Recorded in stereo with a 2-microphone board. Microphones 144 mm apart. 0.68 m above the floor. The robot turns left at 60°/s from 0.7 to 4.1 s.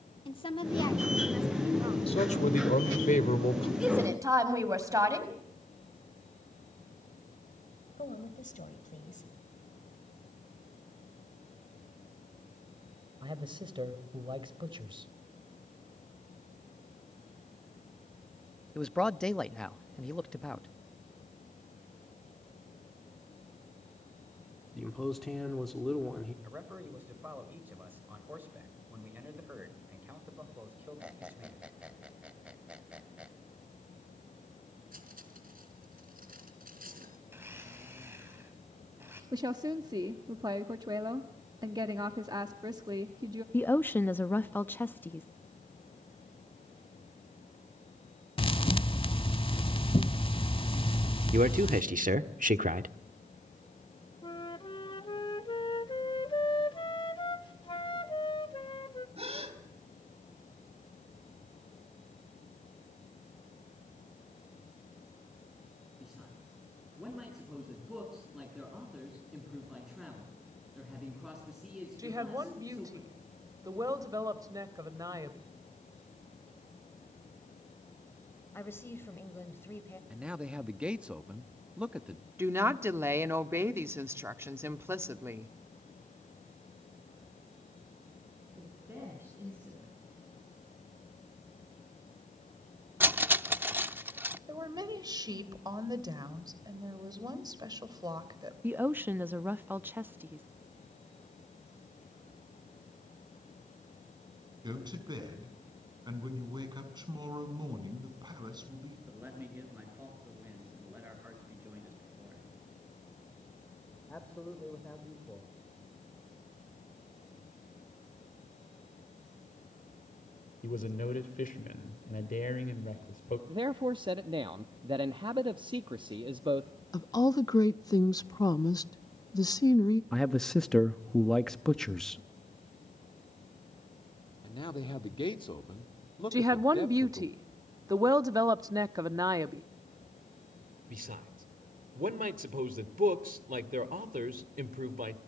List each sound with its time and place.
0.2 s a woman speaking: 40° left, 1.6 m; by 2.0 s 35° right, 1.6 m
2.1 s a man speaking: 135° left, 3 m; by 3.7 s 35° left, 3 m
3.8 s a woman speaking: 5° right (ahead or behind), 4.5 m; by 5.3 s 25° right (ahead or behind), 4.5 m
8.0 s a woman speaking: 60° left (ahead or behind), 3.5 m
13.2 s a man speaking: 35° right (ahead or behind), 3 m
18.8 s a man speaking: 5° left (ahead or behind), 0.6 m
24.8 s a man speaking: centre (ahead or behind), 1.7 m
26.4 s a man speaking: 15° right (ahead or behind), 4 m
31.0 s a squeak: 10° right (ahead or behind), 2.0 m
34.9 s cutlery clinking: 75° right (ahead or behind), 5 m
37.3 s a blender: 15° right (ahead or behind), 6 m
39.3 s a woman speaking: 25° right (ahead or behind), 1.4 m
43.5 s a woman speaking: 15° left (ahead or behind), 0.8 m
48.4 s a thud: 40° left (ahead or behind), 0.6 m
51.3 s a man speaking: 70° right (ahead or behind), 1.4 m
54.2 s a flute: 35° left (ahead or behind), 0.9 m
59.2 s a gasp: 45° right (ahead or behind), 3.5 m
66.0 s a man speaking: 5° right (ahead or behind), 7 m
72.0 s a woman speaking: 25° right (ahead or behind), 3 m
78.5 s a woman speaking: 15° left (ahead or behind), 3 m
80.1 s a man speaking: 10° right (ahead or behind), 0.8 m
82.4 s a woman speaking: 15° right (ahead or behind), 1.6 m
88.5 s a woman speaking: 15° right (ahead or behind), 8 m
93.0 s cutlery clinking: 15° right (ahead or behind), 0.7 m
94.5 s a woman speaking: 25° right (ahead or behind), 3 m
98.6 s a woman speaking: 15° right (ahead or behind), 0.7 m
104.6 s a man speaking: 30° right (ahead or behind), 6.5 m
109.1 s a man speaking: 15° right (ahead or behind), 10 m
114.1 s a man speaking: 10° left (ahead or behind), 2.5 m
120.6 s a man speaking: 70° left (ahead or behind), 2 m
123.5 s a man speaking: 35° right (ahead or behind), 0.6 m
126.9 s a woman speaking: 25° left (ahead or behind), 0.6 m
130.1 s a man speaking: 5° left (ahead or behind), 0.8 m
134.4 s a man speaking: 35° left (ahead or behind), 1.5 m
136.3 s a woman speaking: 25° right (ahead or behind), 0.8 m
140.9 s a man speaking: 70° right (ahead or behind), 2 m